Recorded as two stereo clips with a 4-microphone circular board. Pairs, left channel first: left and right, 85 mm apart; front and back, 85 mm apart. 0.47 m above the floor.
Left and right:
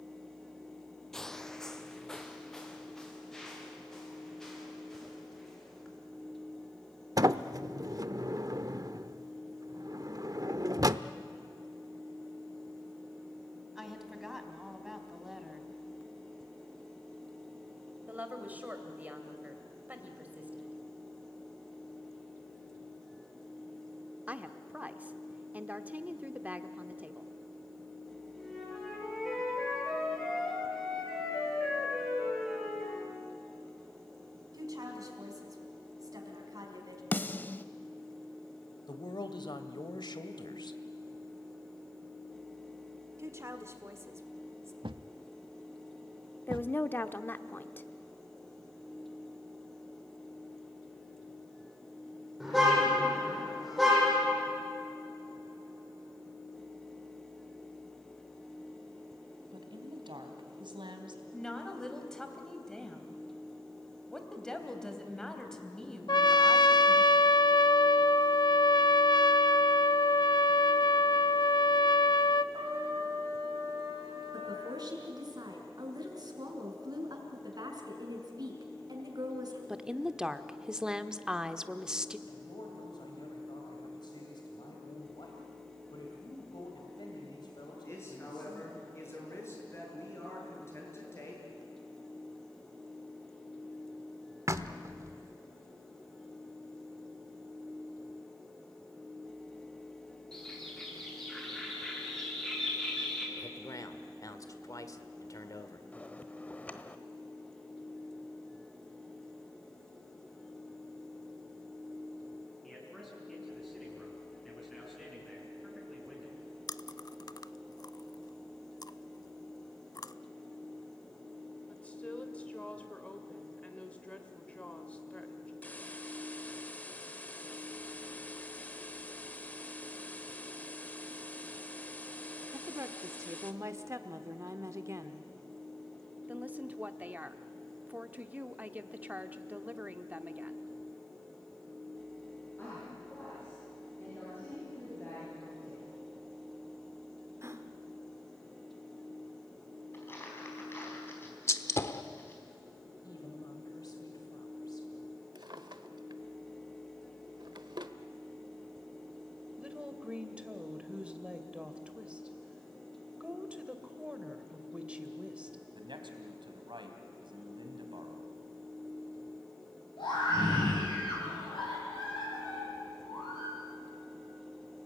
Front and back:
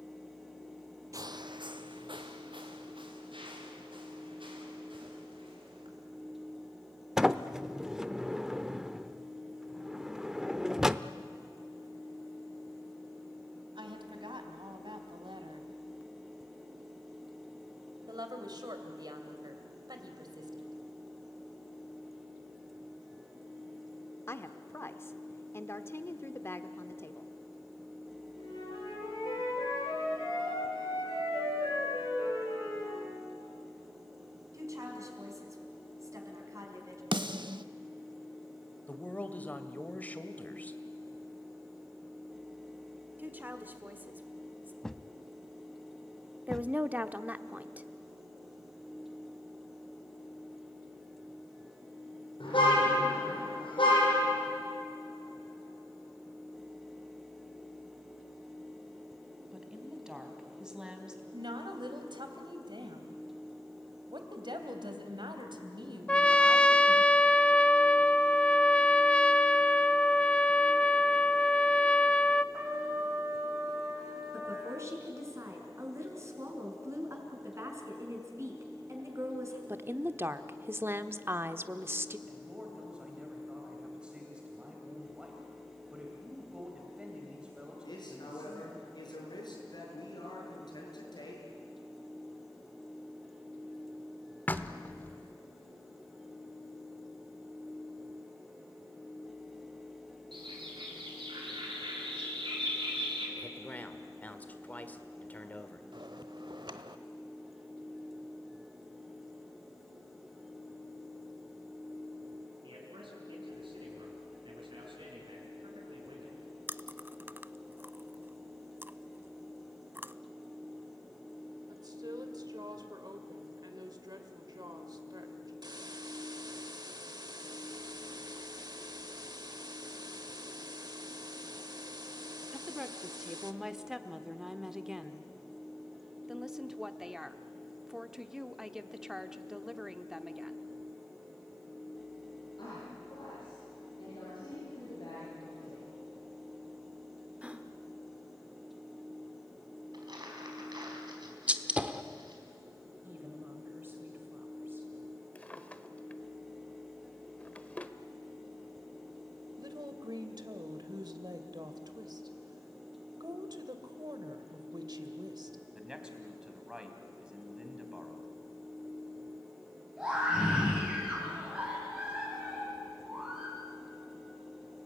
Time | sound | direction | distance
1.1 | footsteps | 170° left | 0.6 m
7.2 | a sliding door | 100° right | 0.6 m
13.8 | a woman speaking | 175° right | 3 m
18.1 | a woman speaking | 160° right | 2.5 m
24.3 | a woman speaking | 30° right | 0.9 m
28.4 | a flute | 5° left | 9.5 m
34.5 | a woman speaking | 130° right | 4.5 m
37.1 | a snare drum | 155° left | 0.7 m
38.9 | a man speaking | 70° left | 1.7 m
43.2 | a woman speaking | 125° right | 1.3 m
44.8 | a thud | 85° right | 0.6 m
46.5 | a woman speaking | 125° left | 0.7 m
52.4 | a car horn | straight ahead | 9 m
59.5 | a woman speaking | 100° right | 3 m
61.3 | a woman speaking | 170° left | 3 m
66.1 | a trumpet | 75° left | 0.8 m
72.5 | a trumpet | 105° right | 7 m
74.3 | a woman speaking | 125° right | 4.5 m
79.7 | a woman speaking | 165° right | 0.9 m
82.3 | a man speaking | 105° left | 3 m
87.8 | a man speaking | 30° left | 7 m
94.5 | knocking | 60° right | 1.1 m
100.3 | a bird | 170° left | 7 m
103.4 | a man speaking | 65° left | 1.8 m
105.9 | a bell | 160° left | 1.1 m
112.6 | a man speaking | 175° left | 6.5 m
116.7 | chewing | 115° left | 0.5 m
121.7 | a woman speaking | 160° left | 1.8 m
125.6 | a hiss | 155° left | 1.2 m
132.5 | a woman speaking | 100° right | 1.0 m
136.3 | a woman speaking | 110° right | 0.9 m
142.6 | a woman speaking | 25° left | 9 m
147.4 | a gasp | 115° right | 1.2 m
149.9 | crumpling | 150° left | 4.5 m
151.5 | a gunshot | 115° left | 1.1 m
153.0 | a woman speaking | 120° left | 1.8 m
155.3 | a drawer | 70° right | 1.1 m
159.6 | a woman speaking | 165° right | 2 m
165.8 | a man speaking | 100° right | 3 m
170.0 | a scream | 95° left | 9.5 m